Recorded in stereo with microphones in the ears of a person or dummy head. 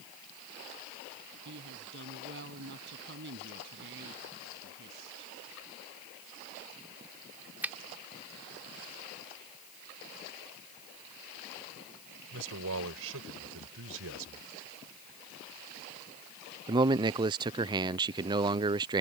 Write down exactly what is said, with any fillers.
He has done well not to come in here today to hiss. Mister Waller shook it with enthusiasm. The moment Nicholas took her hand, she could no longer restrain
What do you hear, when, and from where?
1.4 s a woman speaking: 65° right (ahead or behind)
7.6 s a finger snap: 10° right (ahead or behind)
12.3 s a man speaking: 80° right
16.7 s a man speaking: 25° right (ahead or behind)